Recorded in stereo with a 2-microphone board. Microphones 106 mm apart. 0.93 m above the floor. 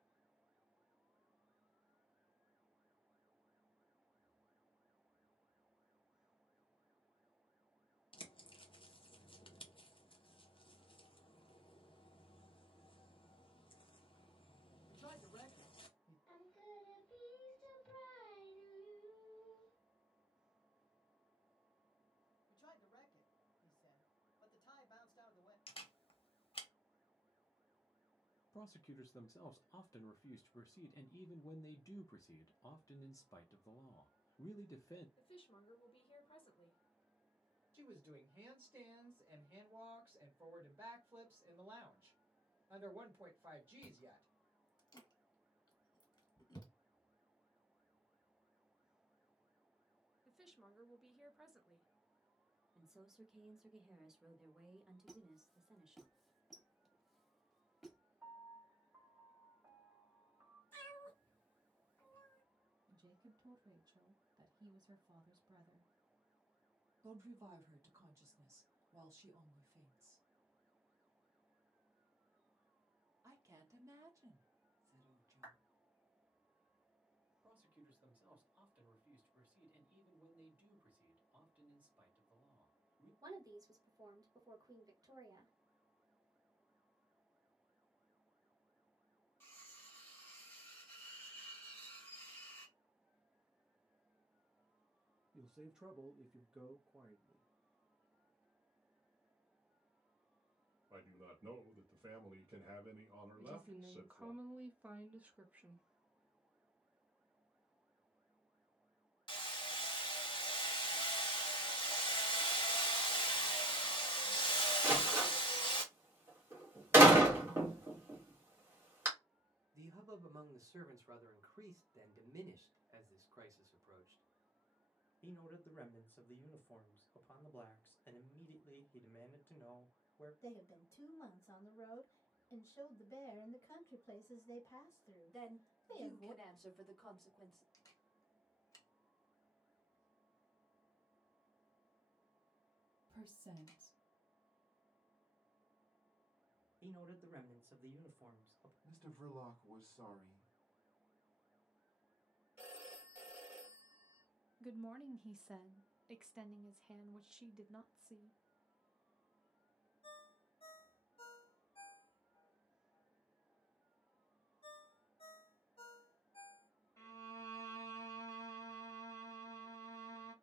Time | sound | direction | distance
8.1 | a bird | 50° left (ahead or behind) | 0.5 m
14.9 | a man speaking | 35° left (ahead or behind) | 1.2 m
16.3 | singing | 10° left (ahead or behind) | 1.9 m
22.5 | a man speaking | 40° left (ahead or behind) | 1.0 m
25.7 | a camera shutter | 55° left (ahead or behind) | 0.8 m
28.5 | a man speaking | 30° left (ahead or behind) | 0.5 m
35.2 | a woman speaking | 55° left (ahead or behind) | 0.7 m
37.7 | a woman speaking | 20° right (ahead or behind) | 1.4 m
43.8 | chewing | 35° left (ahead or behind) | 1.2 m
50.2 | a woman speaking | 5° right (ahead or behind) | 0.6 m
52.8 | a woman speaking | 5° right (ahead or behind) | 0.9 m
55.1 | a squeak | centre (ahead or behind) | 0.9 m
58.2 | a piano | 20° right (ahead or behind) | 1.0 m
60.7 | a cat meowing | 20° left (ahead or behind) | 2 m
62.9 | a woman speaking | 40° right (ahead or behind) | 1.4 m
67.0 | a woman speaking | 25° right (ahead or behind) | 1.6 m
73.2 | a woman speaking | 30° right (ahead or behind) | 0.9 m
75.4 | a clap | 25° right (ahead or behind) | 1.8 m
77.4 | a man speaking | 15° right (ahead or behind) | 1.8 m
83.2 | a woman speaking | 35° right (ahead or behind) | 1.0 m
89.4 | cutlery clinking | 20° left (ahead or behind) | 1.5 m
95.3 | a man speaking | 5° right (ahead or behind) | 0.6 m
100.9 | a man speaking | 25° right (ahead or behind) | 1.4 m
103.4 | a woman speaking | 15° right (ahead or behind) | 0.7 m
109.3 | hammering | 45° left (ahead or behind) | 0.9 m
114.8 | a door slam | 25° right (ahead or behind) | 1.6 m
119.7 | a man speaking | 30° right (ahead or behind) | 0.9 m
125.2 | a man speaking | 20° left (ahead or behind) | 0.9 m
130.4 | a woman speaking | 25° left (ahead or behind) | 1.4 m
135.3 | a woman speaking | centre (ahead or behind) | 1.6 m
137.7 | a camera shutter | 30° left (ahead or behind) | 0.9 m
143.1 | a woman speaking | 45° right (ahead or behind) | 1.1 m
146.8 | a man speaking | 20° right (ahead or behind) | 1.1 m
148.8 | a man speaking | 15° left (ahead or behind) | 1.4 m
152.6 | a phone ringing | 25° right (ahead or behind) | 1.5 m
154.6 | a woman speaking | 5° right (ahead or behind) | 0.5 m
160.0 | a ringtone | 60° left (ahead or behind) | 0.6 m
167.0 | a violin | 25° left (ahead or behind) | 0.5 m